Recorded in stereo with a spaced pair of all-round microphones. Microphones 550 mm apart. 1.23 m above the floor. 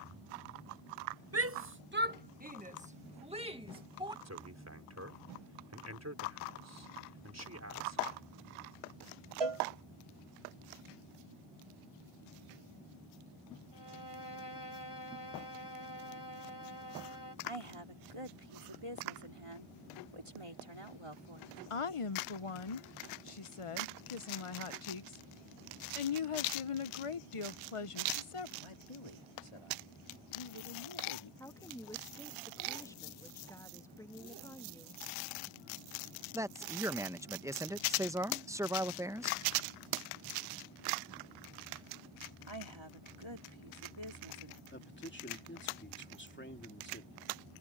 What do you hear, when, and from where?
1.3 s a shout: 25° right (ahead or behind); by 4.2 s 10° right (ahead or behind)
4.2 s a man speaking: 30° right (ahead or behind)
9.4 s a cowbell: 80° right
13.7 s a violin: 50° left (ahead or behind)
17.4 s a woman speaking: 70° right (ahead or behind)
21.7 s a woman speaking: 70° left (ahead or behind)
28.6 s a man speaking: 65° left (ahead or behind)
31.4 s a woman speaking: 5° left (ahead or behind)
36.3 s a man speaking: 5° right (ahead or behind)
42.5 s a woman speaking: 55° right (ahead or behind)
44.7 s a man speaking: 20° left (ahead or behind)